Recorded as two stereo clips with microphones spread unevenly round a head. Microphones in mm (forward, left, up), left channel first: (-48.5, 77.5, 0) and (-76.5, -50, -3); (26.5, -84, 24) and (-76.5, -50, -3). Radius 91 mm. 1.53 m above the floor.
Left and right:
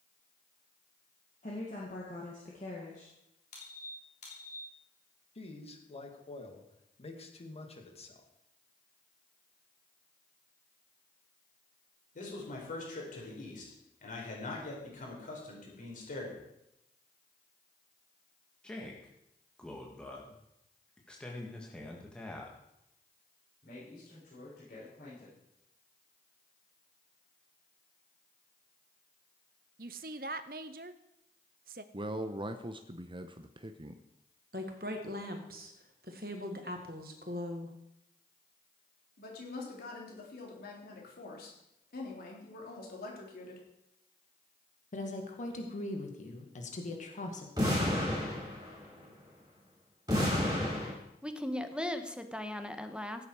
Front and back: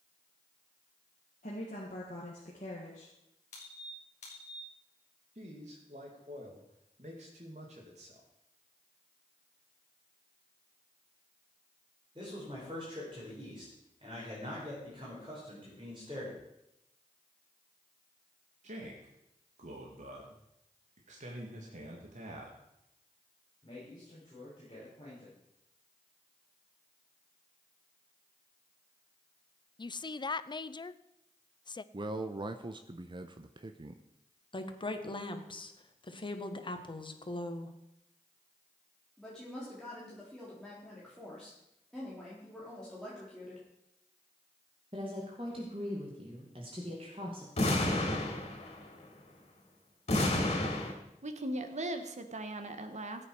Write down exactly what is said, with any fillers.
Henry Dunbar got into the carriage. Cheese, like oil, makes too much of itself. This was my first trip to the East, and I had not yet become accustomed to being stared at. Jake, glowed Bud, extending his hand to Tad. Make Eastern tour to get acquainted. You see that, Major? Sa- well, rifles could be had for the picking. Like bright lamps, the fabled apples glow. But you must have got into the field of magnetic force. Anyway, you were almost electrocuted. But as I quite agree with you as to the atrocity... We can yet live, said Diana at last.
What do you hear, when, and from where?
1.4 s a woman speaking: 25° left, 1.9 m
3.5 s a squeak: 20° left, 3 m
5.3 s a man speaking: 120° left, 2.5 m
12.2 s a man speaking: 95° left, 5 m
18.6 s a man speaking: 160° left, 1.9 m
23.6 s a man speaking: 45° left, 6.5 m
29.8 s a woman speaking: 70° right, 0.6 m
31.9 s a man speaking: 150° right, 0.7 m
34.5 s a woman speaking: 65° right, 1.6 m
39.2 s a woman speaking: 70° left, 3.5 m
44.9 s a woman speaking: 105° left, 2.0 m
47.6 s an explosion: 30° right, 3 m
51.2 s a woman speaking: 175° left, 1.4 m